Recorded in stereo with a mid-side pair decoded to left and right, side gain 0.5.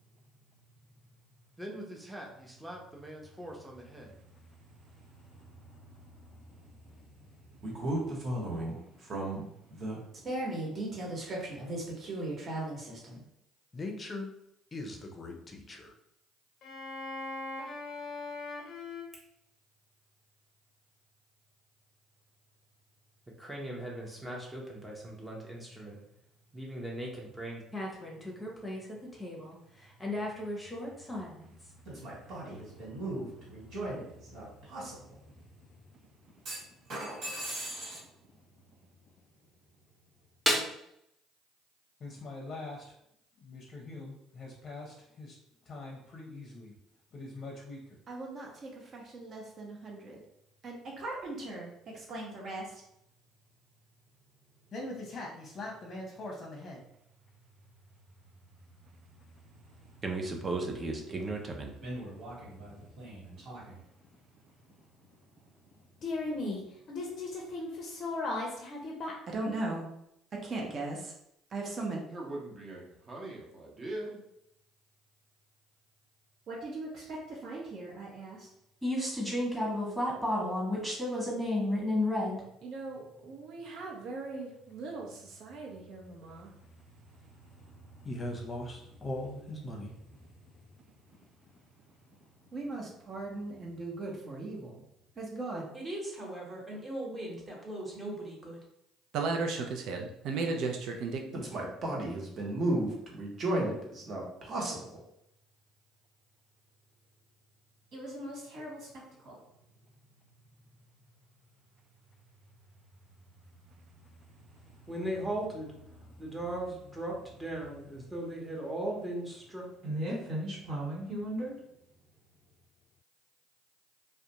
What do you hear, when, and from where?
1.6 s a man speaking: 5° right, 0.7 m
7.6 s a man speaking: 40° right, 1.1 m
10.1 s a woman speaking: 35° right, 1.0 m
13.7 s a man speaking: 30° left, 0.6 m
16.6 s a violin: 65° left, 0.5 m
19.1 s a finger snap: straight ahead, 0.9 m
23.3 s a man speaking: 10° right, 0.7 m
27.7 s a woman speaking: 15° left, 0.7 m
31.9 s a man speaking: 65° right, 1.5 m
36.5 s a clunk: 60° right, 1.4 m
40.5 s a snare drum: 15° right, 0.9 m
42.0 s a man speaking: 50° left, 0.6 m
48.1 s a woman speaking: 40° right, 0.8 m
50.9 s a woman speaking: 50° right, 1.0 m
54.7 s a man speaking: 45° left, 0.7 m
60.0 s a man speaking: 25° right, 0.5 m
61.8 s a man speaking: 65° right, 1.5 m
66.0 s a woman speaking: 50° left, 0.5 m
69.3 s a woman speaking: 40° right, 0.7 m
72.1 s a man speaking: 30° right, 0.9 m
76.5 s a woman speaking: 55° right, 0.8 m
78.8 s a woman speaking: 5° right, 1.3 m
82.6 s a woman speaking: 65° right, 0.8 m
88.0 s a man speaking: 25° left, 0.8 m
92.5 s a man speaking: 40° right, 0.8 m
95.7 s a woman speaking: 25° right, 1.1 m
99.1 s a man speaking: 70° right, 0.5 m
101.3 s a man speaking: 45° right, 1.0 m
107.9 s a woman speaking: 70° right, 1.6 m
114.9 s a woman speaking: 10° right, 0.8 m
119.8 s a woman speaking: 60° right, 1.5 m